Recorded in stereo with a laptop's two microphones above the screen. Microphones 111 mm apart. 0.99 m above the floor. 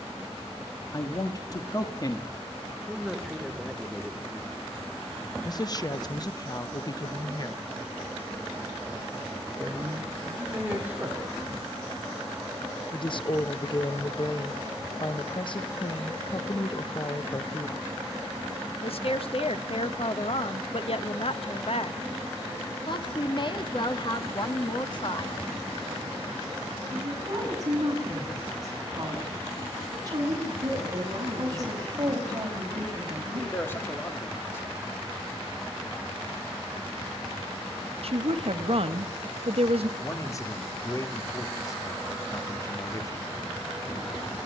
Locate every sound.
0.9 s a man speaking: 35° left (ahead or behind), 1.8 m
2.9 s a man speaking: centre (ahead or behind), 1.4 m
5.4 s a woman speaking: 40° left (ahead or behind), 0.8 m
9.6 s a man speaking: 15° right (ahead or behind), 3.5 m
12.9 s a woman speaking: 50° left (ahead or behind), 0.9 m
18.8 s a woman speaking: 60° left (ahead or behind), 1.2 m
22.9 s a woman speaking: 45° left (ahead or behind), 2 m
26.9 s a woman speaking: 35° right (ahead or behind), 9.5 m
31.4 s a woman speaking: 35° right (ahead or behind), 7 m
33.5 s a man speaking: 20° left (ahead or behind), 3 m
38.0 s a woman speaking: 60° right (ahead or behind), 1.3 m
40.0 s a man speaking: 30° left (ahead or behind), 3 m